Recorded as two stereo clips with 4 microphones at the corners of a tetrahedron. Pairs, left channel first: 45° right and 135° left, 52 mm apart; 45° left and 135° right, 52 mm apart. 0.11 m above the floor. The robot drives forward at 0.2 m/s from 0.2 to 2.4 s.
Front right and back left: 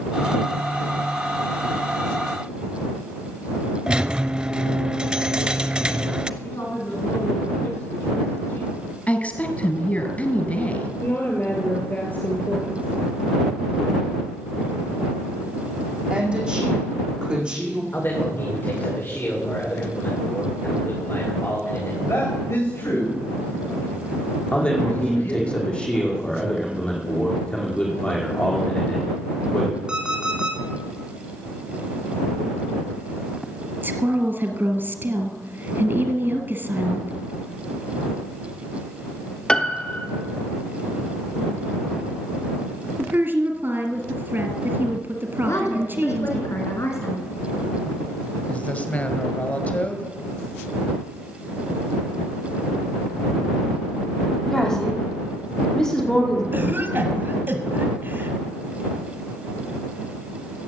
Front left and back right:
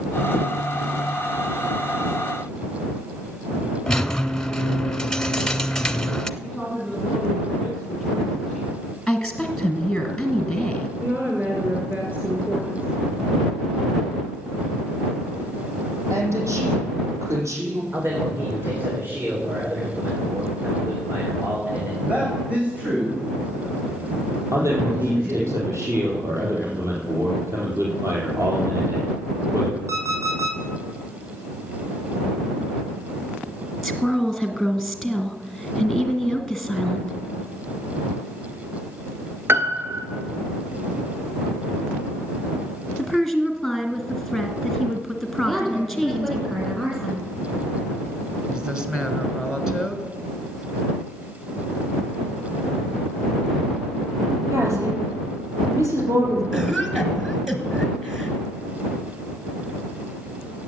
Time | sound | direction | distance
3.9 | a squeak | 105° left | 0.6 m
6.4 | a woman speaking | 55° right | 5 m
9.1 | a woman speaking | 40° right | 1.3 m
11.0 | a woman speaking | 85° right | 2.0 m
16.1 | a woman speaking | 155° right | 4.5 m
17.9 | a man speaking | 85° right | 8.5 m
22.0 | a man speaking | 70° right | 9 m
24.5 | a man speaking | 110° right | 4.5 m
29.9 | an alarm clock | 155° right | 3 m
33.8 | a woman speaking | 135° left | 1.8 m
39.5 | a piano | 110° right | 1.3 m
43.0 | a woman speaking | 135° left | 1.7 m
45.4 | a woman speaking | 50° right | 4.5 m
48.5 | a woman speaking | 65° right | 1.5 m
54.5 | a woman speaking | 120° right | 4.5 m
56.5 | a cough | 145° left | 1.6 m